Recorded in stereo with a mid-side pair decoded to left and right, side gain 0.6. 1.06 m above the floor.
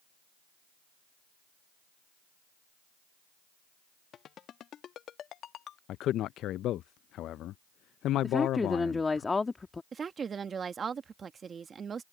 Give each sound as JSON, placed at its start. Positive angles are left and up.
{"t": 4.1, "sound": "a ringtone", "azimuth_deg": 50}
{"t": 5.9, "sound": "a man speaking", "azimuth_deg": 55}
{"t": 8.2, "sound": "a woman speaking", "azimuth_deg": 20}
{"t": 9.9, "sound": "a woman speaking", "azimuth_deg": -35}